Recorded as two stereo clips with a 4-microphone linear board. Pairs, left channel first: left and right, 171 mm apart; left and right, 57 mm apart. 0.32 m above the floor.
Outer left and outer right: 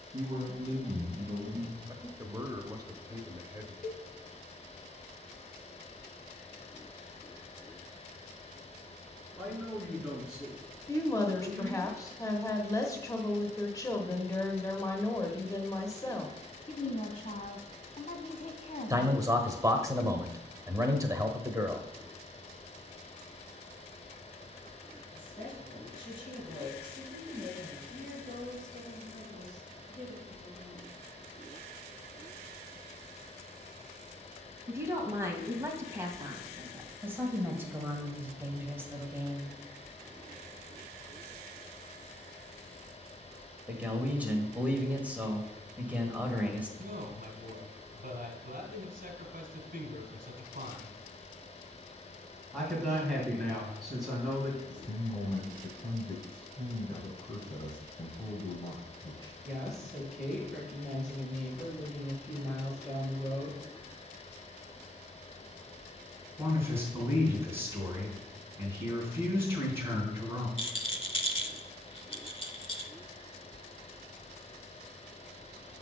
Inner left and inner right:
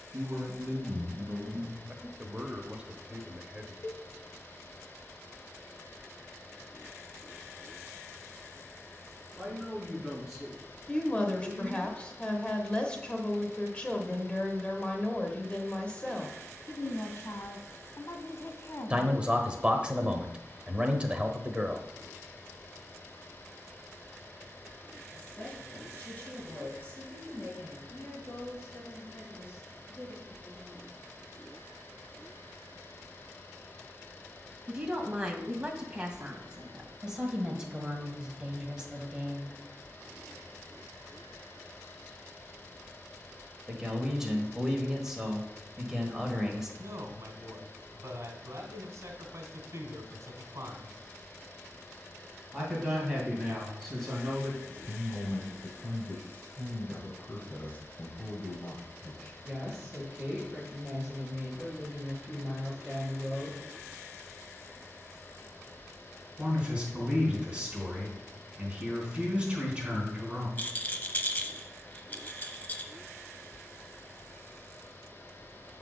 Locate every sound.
0.1 s a man speaking: 30° right (ahead or behind), 2.5 m
1.9 s a man speaking: 20° right (ahead or behind), 0.9 m
3.8 s a cowbell: 50° left (ahead or behind), 0.7 m
9.4 s a man speaking: 5° right (ahead or behind), 3.5 m
10.9 s a woman speaking: 20° left (ahead or behind), 1.1 m
16.7 s a woman speaking: 50° left (ahead or behind), 1.7 m
18.9 s a man speaking: 20° right (ahead or behind), 1.0 m
25.1 s a woman speaking: 25° left (ahead or behind), 4.5 m
27.9 s a woman speaking: 50° left (ahead or behind), 2.5 m
34.7 s a woman speaking: 15° right (ahead or behind), 2.0 m
37.0 s a woman speaking: 15° right (ahead or behind), 1.7 m
43.7 s a man speaking: 10° right (ahead or behind), 1.7 m
46.8 s a man speaking: 60° right (ahead or behind), 1.7 m
52.5 s a man speaking: centre (ahead or behind), 2.5 m
54.7 s a man speaking: 30° left (ahead or behind), 1.5 m
59.4 s a woman speaking: 5° left (ahead or behind), 4.5 m
66.4 s a man speaking: 15° right (ahead or behind), 3.5 m
70.6 s a rattle: 30° left (ahead or behind), 0.7 m